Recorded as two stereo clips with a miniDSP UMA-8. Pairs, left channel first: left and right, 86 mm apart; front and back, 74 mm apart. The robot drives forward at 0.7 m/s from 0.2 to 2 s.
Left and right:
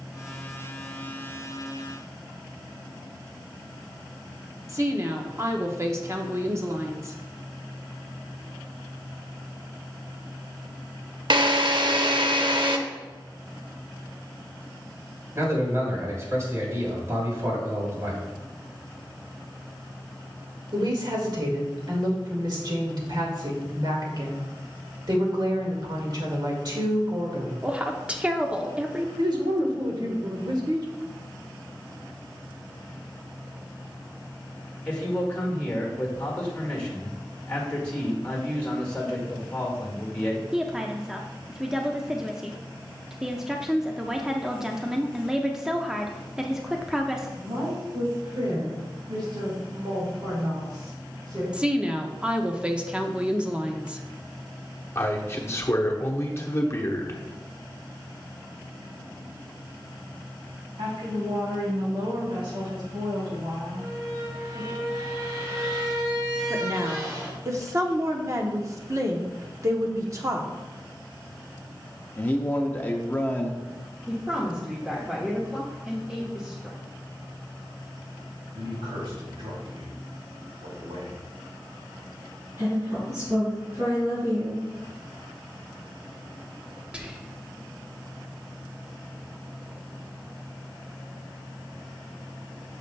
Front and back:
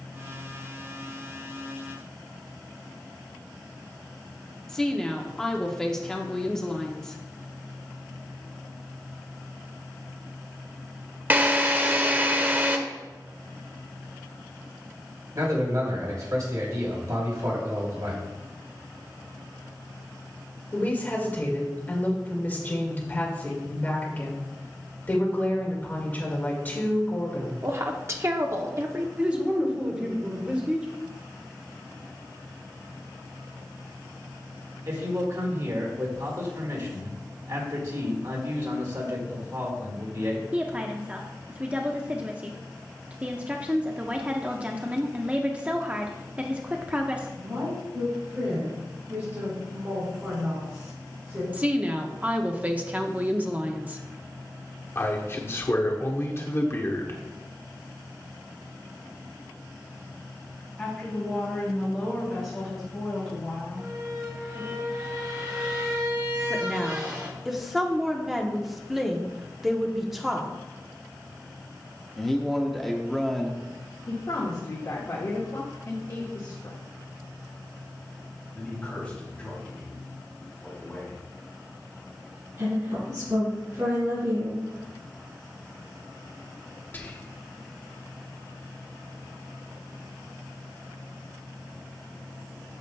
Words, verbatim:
See now, I will face Count William's lions. Now that I remember, I expressed the idea of Bobby fought with all his might. Louise hesitated and looked from Miss Jane to Patsy and back again. They were glaring upon each other like two gorgons. Oh, how terrible! Everything is wonderful if you will visit. If you will come here, with Papa's permission, after tea, my views on the subject of Falkland will be a... He applied himself, with redoubled assiduity, to the instructions of the white-headed old gentleman, and labored so hard that his quick progress... What with Prim, Mister Montparnasse? See now, I will face Count William's lions. I can swear only to the beard. After the water in the lower vessel has boiled a while. But now, if some more men would spling, they would be taught. And he wanted a run. He promised to be back by eight o'clock and ate his strike. You cursed and drunk me all the way. And Paul spoke, for I love you.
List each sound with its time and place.
4.7 s a woman speaking: 80° right, 0.9 m
11.3 s a drill: 115° right, 0.7 m
15.3 s a man speaking: 145° right, 3.5 m
20.7 s a woman speaking: 65° right, 2.0 m
27.6 s a woman speaking: 160° right, 0.9 m
29.2 s a man speaking: 110° right, 1.5 m
34.9 s a man speaking: 165° left, 2 m
40.5 s a woman speaking: 165° right, 0.6 m
47.4 s a woman speaking: 125° right, 3.5 m
51.5 s a woman speaking: 150° right, 0.7 m
55.0 s a man speaking: 45° left, 1.0 m
60.8 s a woman speaking: 90° right, 3 m
63.8 s a squeak: 135° right, 2.5 m
66.5 s a woman speaking: 95° right, 1.0 m
72.2 s a man speaking: 85° left, 0.7 m
74.1 s a woman speaking: 10° right, 1.3 m
78.5 s a man speaking: 75° right, 3.5 m
82.6 s a woman speaking: 140° right, 4 m
86.9 s whispering: 25° right, 1.0 m